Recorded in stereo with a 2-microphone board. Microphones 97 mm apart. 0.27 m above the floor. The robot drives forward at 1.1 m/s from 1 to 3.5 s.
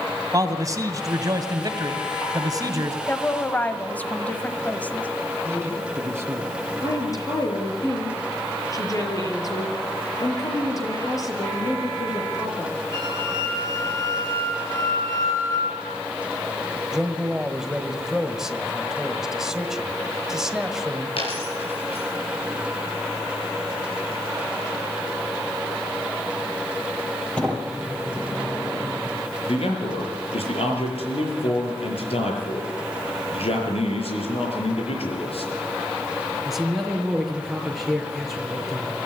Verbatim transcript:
While the besieged rejoiced in victory, the besiegers, several arrivals from different places, went higher in the hill to journey into it, and coming into the house of the neighborhood of Papa. Drumgoyal was ready to throw himself on Taurus to search him, to snatch from him. The emperor is the object to live for and to die for. The Japanese is not an individualist. I see nothing more we can accomplish here answering that.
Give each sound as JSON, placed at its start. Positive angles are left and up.
{"t": 0.3, "sound": "a man speaking", "side_deg": -35, "distance_m": 2.0}
{"t": 3.1, "sound": "a woman speaking", "side_deg": 20, "distance_m": 0.9}
{"t": 5.5, "sound": "a man speaking", "side_deg": -30, "distance_m": 3.0}
{"t": 6.8, "sound": "a woman speaking", "side_deg": 35, "distance_m": 5.5}
{"t": 12.9, "sound": "a flute", "side_deg": 30, "distance_m": 6.0}
{"t": 16.9, "sound": "a man speaking", "side_deg": -5, "distance_m": 1.5}
{"t": 21.2, "sound": "a dropped coin", "side_deg": 65, "distance_m": 8.0}
{"t": 27.4, "sound": "a sliding door", "side_deg": 10, "distance_m": 5.0}
{"t": 29.5, "sound": "a man speaking", "side_deg": 80, "distance_m": 6.0}
{"t": 36.5, "sound": "a man speaking", "side_deg": 0, "distance_m": 4.5}